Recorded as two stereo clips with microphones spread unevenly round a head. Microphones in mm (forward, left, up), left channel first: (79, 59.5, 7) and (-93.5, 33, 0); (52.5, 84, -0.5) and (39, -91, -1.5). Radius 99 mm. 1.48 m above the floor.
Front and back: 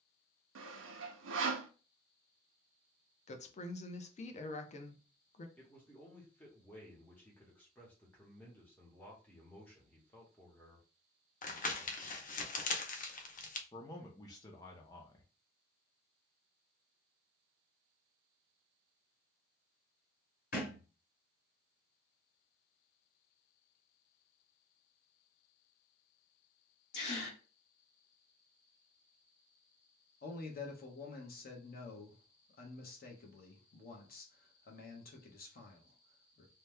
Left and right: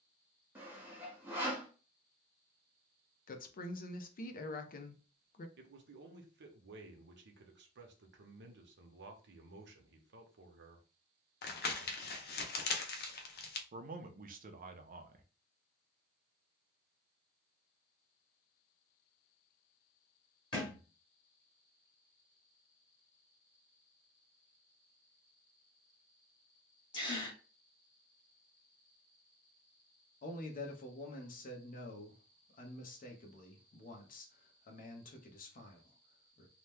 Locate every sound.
0.6 s sawing: 175° right, 0.5 m
3.3 s a woman speaking: 55° left, 0.7 m
5.6 s a man speaking: 75° right, 0.8 m
11.4 s crumpling: 55° left, 0.7 m
13.7 s a man speaking: 60° right, 0.6 m
20.5 s a thud: 25° left, 1.9 m
26.9 s a gasp: 25° left, 1.2 m
30.2 s a man speaking: 45° left, 0.9 m